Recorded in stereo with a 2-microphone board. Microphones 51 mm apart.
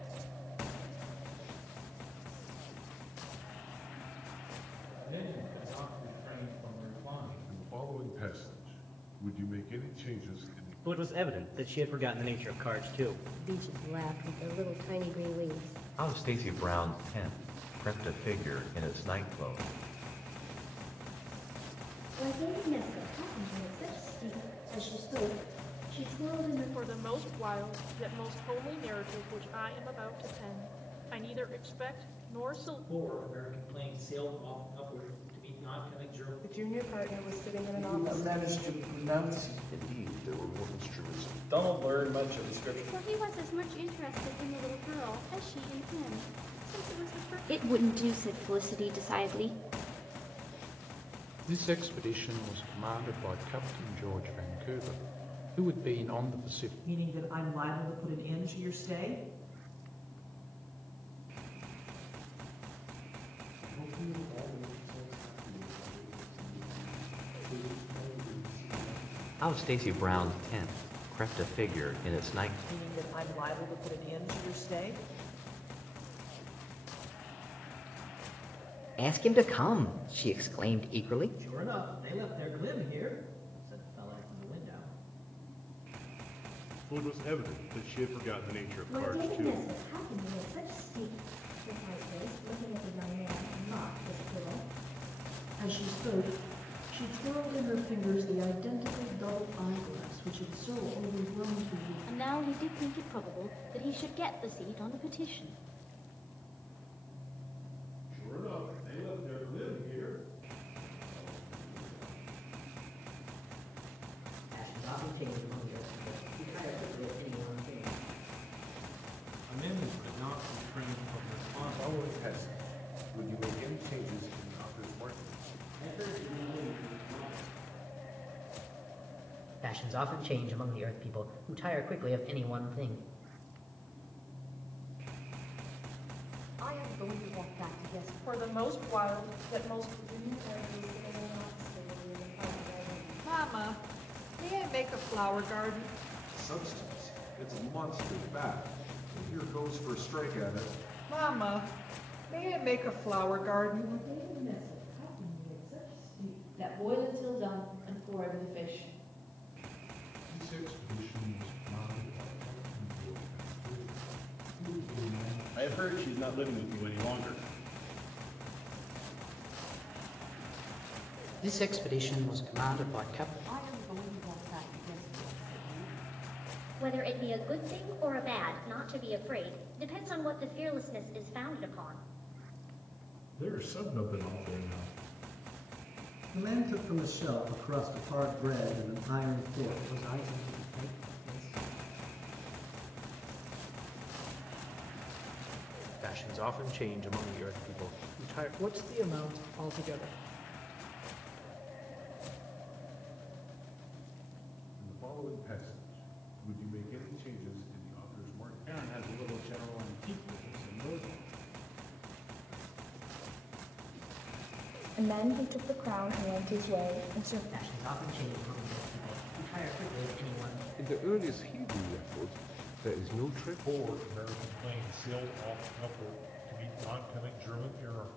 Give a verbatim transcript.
Would you make any changes in the... Well, it was evident that she had forgotten the nature of cards, too. The beach is black with their little tiny green leaves. How is Stacy Brown's tent prepped a figure in its night clothes? Like any nest that happened to her such steep as she spoke, she twirled in the... For the most wild, yet most homely narrative which I am about to pen, I neither expect nor salute... Four American planes sailed off upward to meet the oncoming journey. The junior partner was sitting in an office. I managed to pronounce it. Indeed, there were more instruments. Donald learned much of the scripture. For he was as much interested in the little girl as she in him, since it was the perfect... It wouldn't do, said Felicity decidedly. This expedition was commanded by Captain George Vancouver, who had been on the Pacific. Meaning that I'm liable to put an end to your stay? How Stacy Brown's tent crept a figure in its night. Meaning that I'm liable to put an end to your stay? Ask him to come, she exclaimed eagerly. Sure enough, they left their glim here, said the fellow from the window. Well, it was evident that she had forgotten the nature of cards, too. Well, what happened to her such steep, with white face, looking at the young man and mocked his fiddle. As she spoke, she twirled in her fingers the identical double eyeglass which had so overwhelmed her. And now he did think it probable that he should get the seat on the petition. Sure enough, they left their glim here. That should not be taken among you, but you kind of quickly at any one thing. A man who could not refrain from response. Following passage, would you make any changes in the author's markings? I heard you know. Fashions often change among the Earth people, who tire quickly of any one thing. I am going to walk back to guess. For the most wild, yet most Mama, may I make a flower garden? Substance. It's a monster bat. And here goes for a strike at it. Mama, may I make a flower garden? That boil until done and pour over the fish. This expedition was commanded by Captain George Vancouver. I have heard she's not living with you any longer. This expedition was commanded by Captain... I am going to walk back against it. Whether it be a good thing or a bad, not to be afraid, depends on what the fearlessness is founded upon. There are seven of them out there now. The man took from a shelf a crust of hard bread and an iron fork. Was I something to take? Yes. Fashions often change among the Earth people who tire. What's the amount altogether? In the following passage, would you make any changes in the author's mark? Aaron has a little general antique business in Rosemont. A man who took the crown and went his way, and so fashions often change among the Earth people who tire quickly of anyone. In the earliest Hebrew records, there is no trip. Four American planes sailed off upward to meet the oncoming German air army.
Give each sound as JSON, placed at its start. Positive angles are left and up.
{"t": 5.0, "sound": "a man speaking", "side_deg": -70, "distance_m": 8.5}
{"t": 7.5, "sound": "a man speaking", "side_deg": -10, "distance_m": 3.0}
{"t": 10.8, "sound": "a man speaking", "side_deg": -40, "distance_m": 1.1}
{"t": 13.4, "sound": "a woman speaking", "side_deg": -45, "distance_m": 1.3}
{"t": 16.0, "sound": "a man speaking", "side_deg": 35, "distance_m": 1.5}
{"t": 22.1, "sound": "a woman speaking", "side_deg": 5, "distance_m": 6.0}
{"t": 24.7, "sound": "a woman speaking", "side_deg": 5, "distance_m": 5.0}
{"t": 26.8, "sound": "a woman speaking", "side_deg": -10, "distance_m": 1.1}
{"t": 32.9, "sound": "a man speaking", "side_deg": 20, "distance_m": 5.0}
{"t": 36.4, "sound": "a woman speaking", "side_deg": 45, "distance_m": 2.5}
{"t": 37.7, "sound": "a man speaking", "side_deg": -65, "distance_m": 3.5}
{"t": 39.7, "sound": "a man speaking", "side_deg": 10, "distance_m": 1.7}
{"t": 41.5, "sound": "a man speaking", "side_deg": -50, "distance_m": 2.0}
{"t": 42.9, "sound": "a woman speaking", "side_deg": 10, "distance_m": 1.3}
{"t": 47.5, "sound": "a woman speaking", "side_deg": -25, "distance_m": 0.9}
{"t": 51.5, "sound": "a man speaking", "side_deg": -30, "distance_m": 1.1}
{"t": 56.9, "sound": "a man speaking", "side_deg": -45, "distance_m": 3.5}
{"t": 63.6, "sound": "a man speaking", "side_deg": -50, "distance_m": 7.5}
{"t": 69.4, "sound": "a man speaking", "side_deg": 20, "distance_m": 1.2}
{"t": 72.7, "sound": "a man speaking", "side_deg": 50, "distance_m": 1.8}
{"t": 79.0, "sound": "a man speaking", "side_deg": 25, "distance_m": 0.9}
{"t": 81.4, "sound": "a man speaking", "side_deg": -65, "distance_m": 3.0}
{"t": 86.9, "sound": "a man speaking", "side_deg": 20, "distance_m": 1.2}
{"t": 88.9, "sound": "a woman speaking", "side_deg": -40, "distance_m": 5.0}
{"t": 95.6, "sound": "a woman speaking", "side_deg": -25, "distance_m": 4.5}
{"t": 102.1, "sound": "a woman speaking", "side_deg": 25, "distance_m": 1.1}
{"t": 108.1, "sound": "a man speaking", "side_deg": 5, "distance_m": 7.0}
{"t": 114.5, "sound": "a man speaking", "side_deg": -60, "distance_m": 8.0}
{"t": 119.5, "sound": "a man speaking", "side_deg": -35, "distance_m": 4.5}
{"t": 121.6, "sound": "a man speaking", "side_deg": -50, "distance_m": 2.5}
{"t": 125.8, "sound": "a man speaking", "side_deg": -40, "distance_m": 5.5}
{"t": 129.6, "sound": "a man speaking", "side_deg": -15, "distance_m": 1.6}
{"t": 136.6, "sound": "a woman speaking", "side_deg": -50, "distance_m": 2.5}
{"t": 138.3, "sound": "a woman speaking", "side_deg": 60, "distance_m": 2.5}
{"t": 140.0, "sound": "a woman speaking", "side_deg": -70, "distance_m": 10.0}
{"t": 143.2, "sound": "a woman speaking", "side_deg": 0, "distance_m": 1.5}
{"t": 146.4, "sound": "a man speaking", "side_deg": 20, "distance_m": 5.0}
{"t": 151.1, "sound": "a woman speaking", "side_deg": 5, "distance_m": 1.5}
{"t": 153.8, "sound": "a woman speaking", "side_deg": -40, "distance_m": 8.0}
{"t": 156.6, "sound": "a woman speaking", "side_deg": -25, "distance_m": 9.5}
{"t": 160.3, "sound": "a man speaking", "side_deg": 25, "distance_m": 7.0}
{"t": 165.6, "sound": "a man speaking", "side_deg": 50, "distance_m": 2.5}
{"t": 171.4, "sound": "a man speaking", "side_deg": 5, "distance_m": 1.5}
{"t": 173.5, "sound": "a woman speaking", "side_deg": -40, "distance_m": 3.0}
{"t": 176.8, "sound": "a woman speaking", "side_deg": -25, "distance_m": 2.0}
{"t": 183.4, "sound": "a man speaking", "side_deg": 45, "distance_m": 3.5}
{"t": 186.3, "sound": "a man speaking", "side_deg": -80, "distance_m": 4.5}
{"t": 189.9, "sound": "a man speaking", "side_deg": 5, "distance_m": 4.5}
{"t": 196.0, "sound": "a man speaking", "side_deg": 0, "distance_m": 1.2}
{"t": 198.6, "sound": "a man speaking", "side_deg": -25, "distance_m": 1.1}
{"t": 204.8, "sound": "a man speaking", "side_deg": 40, "distance_m": 2.5}
{"t": 208.7, "sound": "a man speaking", "side_deg": 20, "distance_m": 3.0}
{"t": 215.0, "sound": "a woman speaking", "side_deg": -55, "distance_m": 1.8}
{"t": 217.5, "sound": "a man speaking", "side_deg": -15, "distance_m": 4.0}
{"t": 220.8, "sound": "a man speaking", "side_deg": 20, "distance_m": 0.7}
{"t": 223.7, "sound": "a man speaking", "side_deg": -25, "distance_m": 2.5}